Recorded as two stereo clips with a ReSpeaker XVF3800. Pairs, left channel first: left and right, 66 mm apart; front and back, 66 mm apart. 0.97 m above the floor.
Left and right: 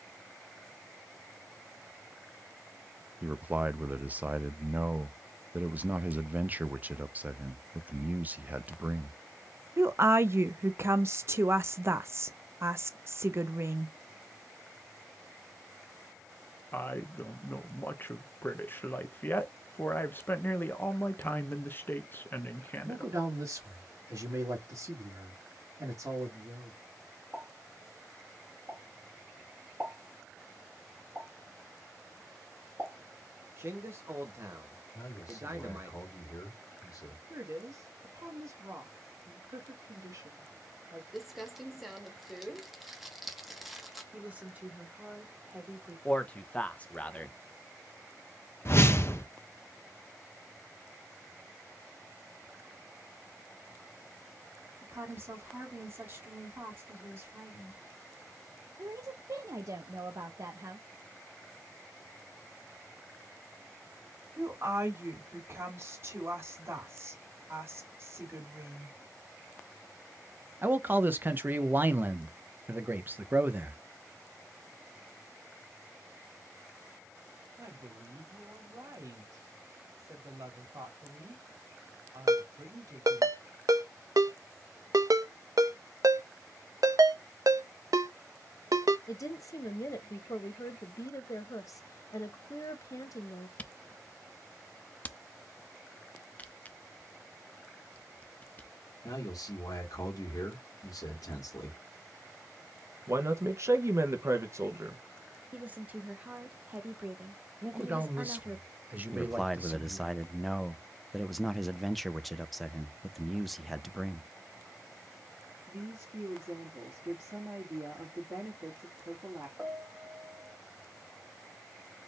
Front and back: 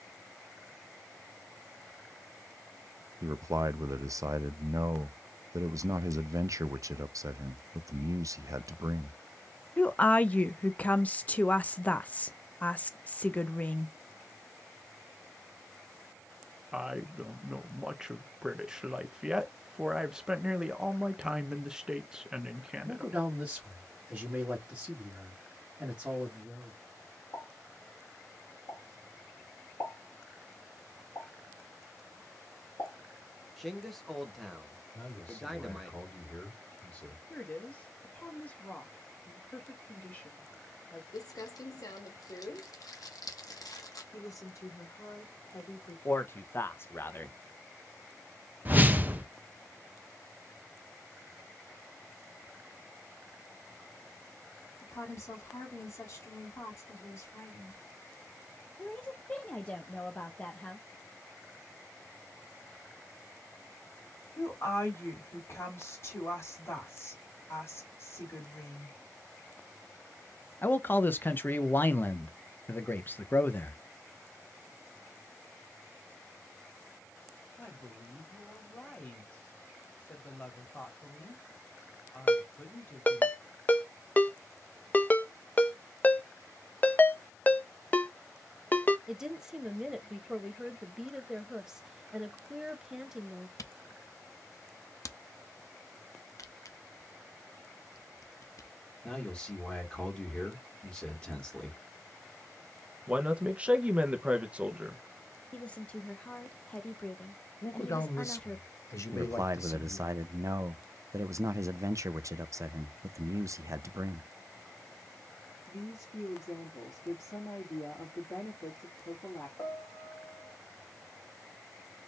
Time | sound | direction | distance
3.2 | a man speaking | 150° right | 0.5 m
9.8 | a woman speaking | 60° right | 0.6 m
16.7 | a man speaking | 110° left | 0.7 m
22.9 | a man speaking | 110° right | 1.6 m
27.3 | a pop | 25° right | 2.5 m
33.6 | a man speaking | 90° right | 0.9 m
34.9 | a man speaking | 55° left | 1.9 m
37.3 | a woman speaking | 65° right | 1.8 m
41.1 | crumpling | straight ahead | 1.2 m
44.1 | a woman speaking | 25° right | 2 m
46.0 | a man speaking | 30° left | 0.8 m
48.6 | a whoosh | 125° left | 0.5 m
54.8 | a woman speaking | 40° right | 2.5 m
58.8 | a woman speaking | 65° right | 0.8 m
64.4 | a woman speaking | 40° right | 2.5 m
70.6 | a man speaking | 45° right | 0.7 m
77.6 | a woman speaking | 65° right | 2 m
82.3 | a ringtone | 65° right | 0.6 m
89.1 | a woman speaking | 100° left | 0.9 m
93.6 | a camera shutter | 25° left | 0.5 m
99.0 | a man speaking | 70° left | 1.7 m
103.1 | a man speaking | 115° right | 0.8 m
105.5 | a woman speaking | 50° right | 0.7 m
107.6 | a man speaking | 30° right | 0.9 m
109.1 | a man speaking | 175° left | 0.6 m
115.7 | a woman speaking | 40° right | 2 m
119.6 | a piano | 15° right | 1.2 m